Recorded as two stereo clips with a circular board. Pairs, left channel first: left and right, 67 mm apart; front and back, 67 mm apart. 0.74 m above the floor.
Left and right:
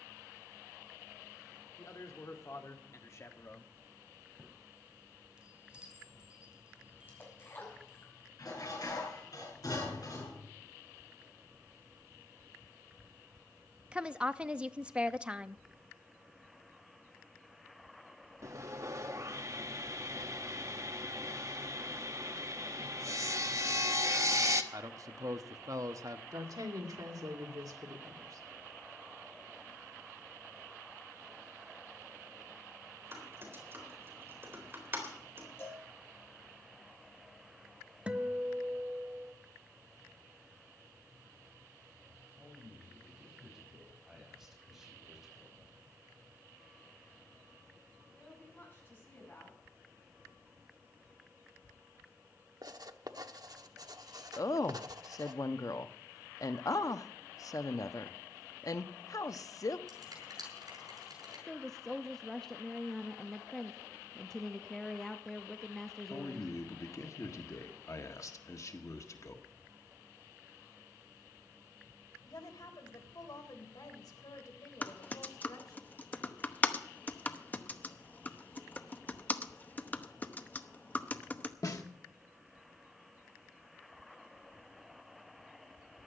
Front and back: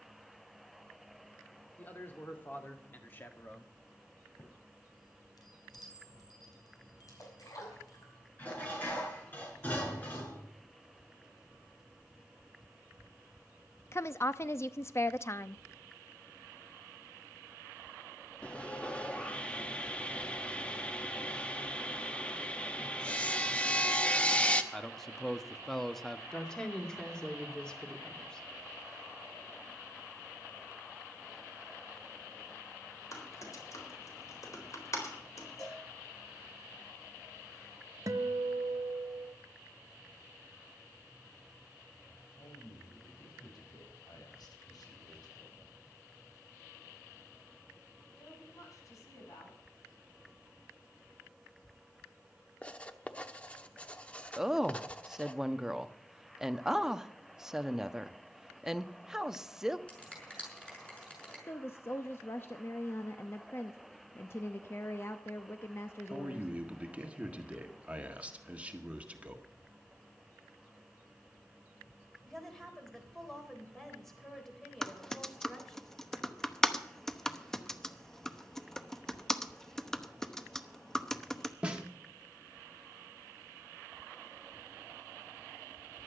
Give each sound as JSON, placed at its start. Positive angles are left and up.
{"t": 1.8, "sound": "a man speaking", "azimuth_deg": 60, "distance_m": 2.5}
{"t": 4.2, "sound": "a chime", "azimuth_deg": -15, "distance_m": 3.5}
{"t": 7.1, "sound": "a splash", "azimuth_deg": 35, "distance_m": 5.5}
{"t": 8.4, "sound": "dishes clattering", "azimuth_deg": 60, "distance_m": 6.0}
{"t": 13.9, "sound": "a woman speaking", "azimuth_deg": -20, "distance_m": 0.6}
{"t": 18.4, "sound": "sawing", "azimuth_deg": -70, "distance_m": 1.0}
{"t": 24.7, "sound": "a man speaking", "azimuth_deg": -85, "distance_m": 0.8}
{"t": 26.3, "sound": "a woman speaking", "azimuth_deg": -80, "distance_m": 2.0}
{"t": 33.1, "sound": "typing on a keyboard", "azimuth_deg": -35, "distance_m": 4.0}
{"t": 35.6, "sound": "a cowbell", "azimuth_deg": 35, "distance_m": 8.0}
{"t": 38.1, "sound": "a guitar", "azimuth_deg": -160, "distance_m": 0.9}
{"t": 42.4, "sound": "a man speaking", "azimuth_deg": -5, "distance_m": 6.0}
{"t": 48.2, "sound": "a woman speaking", "azimuth_deg": 30, "distance_m": 7.0}
{"t": 52.6, "sound": "writing", "azimuth_deg": -70, "distance_m": 0.9}
{"t": 54.4, "sound": "a woman speaking", "azimuth_deg": 100, "distance_m": 0.7}
{"t": 59.9, "sound": "a finger snap", "azimuth_deg": -75, "distance_m": 6.5}
{"t": 61.5, "sound": "a woman speaking", "azimuth_deg": 10, "distance_m": 0.7}
{"t": 66.1, "sound": "a man speaking", "azimuth_deg": 115, "distance_m": 1.6}
{"t": 72.2, "sound": "a woman speaking", "azimuth_deg": 85, "distance_m": 3.5}
{"t": 74.8, "sound": "typing on a keyboard", "azimuth_deg": 75, "distance_m": 0.9}
{"t": 81.6, "sound": "a snare drum", "azimuth_deg": 110, "distance_m": 1.6}